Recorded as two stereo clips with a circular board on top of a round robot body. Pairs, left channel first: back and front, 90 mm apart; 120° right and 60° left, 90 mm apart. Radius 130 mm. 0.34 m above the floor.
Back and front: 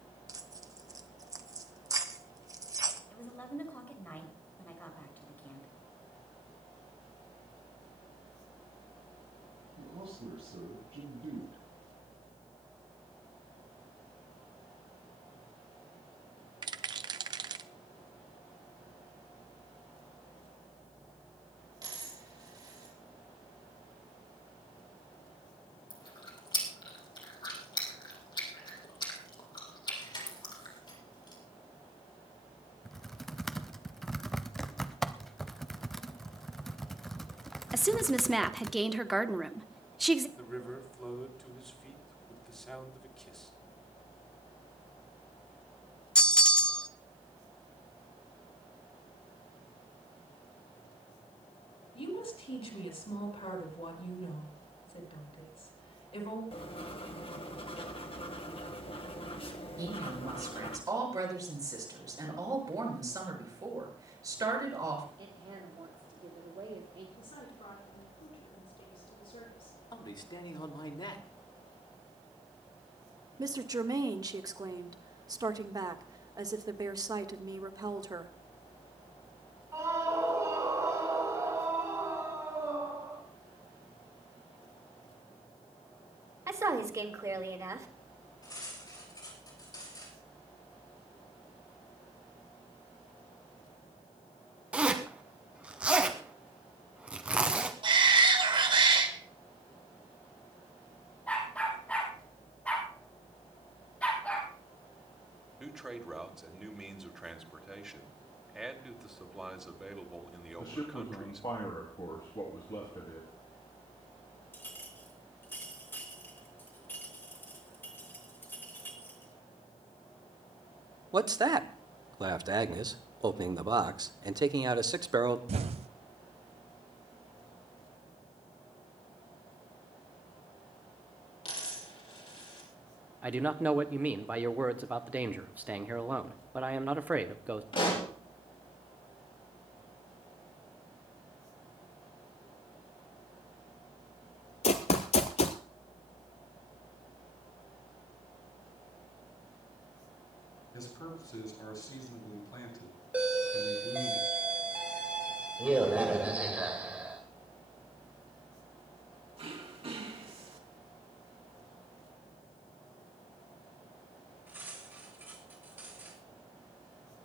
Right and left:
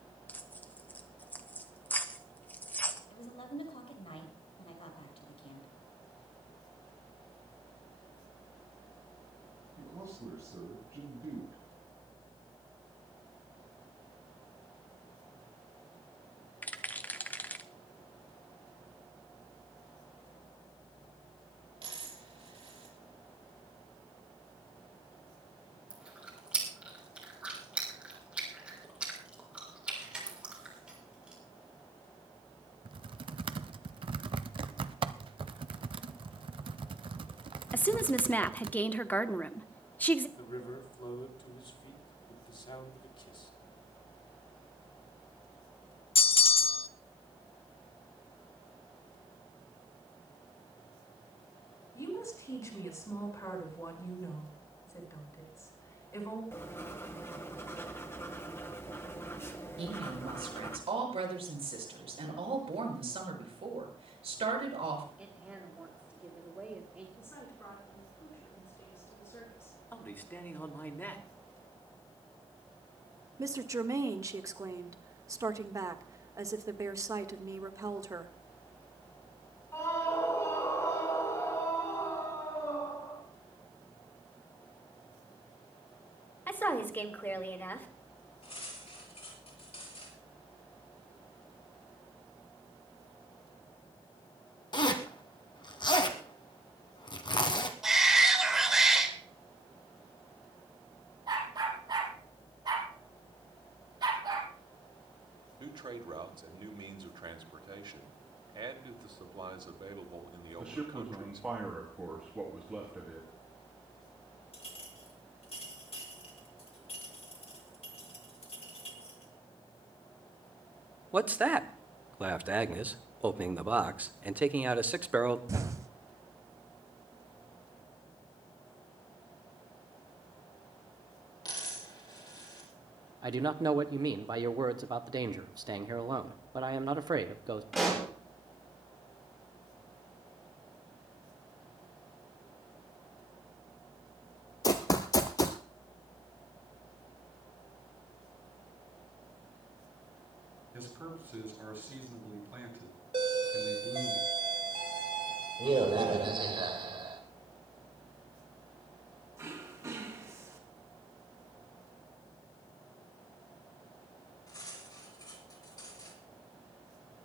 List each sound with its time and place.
0.3 s tearing paper: 50° right, 1.4 m
3.1 s a woman speaking: 110° right, 5.5 m
9.8 s a man speaking: 5° left, 7.5 m
16.6 s a rattle: 45° right, 0.6 m
21.8 s a dropped coin: 45° left, 6.5 m
25.9 s chewing: 140° left, 4 m
29.9 s keys jangling: 140° left, 8.5 m
32.9 s typing on a keyboard: 90° left, 0.7 m
37.7 s a woman speaking: 90° right, 1.2 m
40.4 s a man speaking: 95° right, 3 m
46.1 s a bell: 100° right, 0.5 m
52.0 s a woman speaking: 175° right, 5.5 m
56.5 s writing: 175° left, 2.0 m
59.8 s a woman speaking: 50° left, 7 m
65.2 s a woman speaking: 15° right, 2.5 m
67.2 s a woman speaking: 175° left, 6 m
69.9 s a man speaking: 175° left, 2.5 m
73.4 s a woman speaking: 20° left, 1.7 m
79.7 s a scream: 60° right, 6 m
86.5 s a woman speaking: 55° right, 2.5 m
88.4 s cutlery clinking: 135° right, 5.5 m
94.7 s a zipper: 80° right, 1.5 m
97.8 s a shout: 25° right, 4.5 m
101.3 s a dog barking: 105° left, 6.5 m
105.6 s a man speaking: 85° left, 2.5 m
110.6 s a man speaking: 140° left, 3 m
114.5 s a clink: 115° right, 3 m
121.1 s a man speaking: 5° right, 1.2 m
125.5 s an explosion: straight ahead, 0.5 m
131.4 s a dropped coin: 165° right, 5 m
133.2 s a man speaking: 65° left, 1.2 m
137.7 s a pop: 150° left, 7.5 m
144.6 s running footsteps: 175° right, 0.6 m
150.7 s a man speaking: 130° left, 7 m
153.1 s a doorbell: 70° left, 3.5 m
159.4 s throat clearing: straight ahead, 3 m
164.5 s cutlery clinking: 70° right, 5 m